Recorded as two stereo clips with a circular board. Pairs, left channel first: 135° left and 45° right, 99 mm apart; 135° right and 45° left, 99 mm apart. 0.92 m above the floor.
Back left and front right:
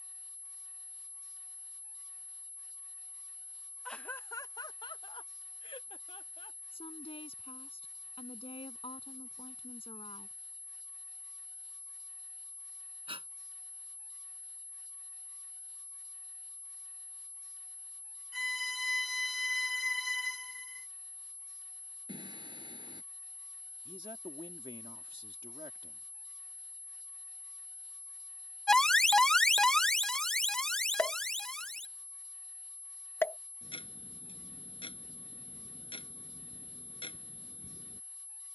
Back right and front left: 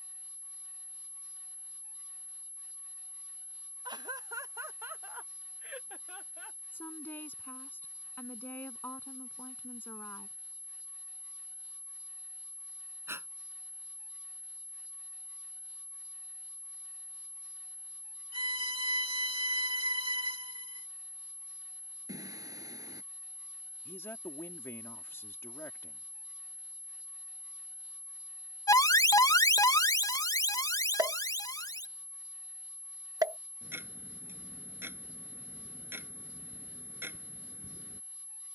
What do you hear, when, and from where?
3.9 s laughter: 50° left; by 6.6 s 125° left
6.7 s a woman speaking: 155° left
13.1 s breathing: 20° right
18.3 s a violin: 45° left
22.1 s singing: 5° right
23.9 s a man speaking: 75° right
28.7 s an alarm: 145° right
31.0 s a pop: 75° left
33.6 s ticking: 110° left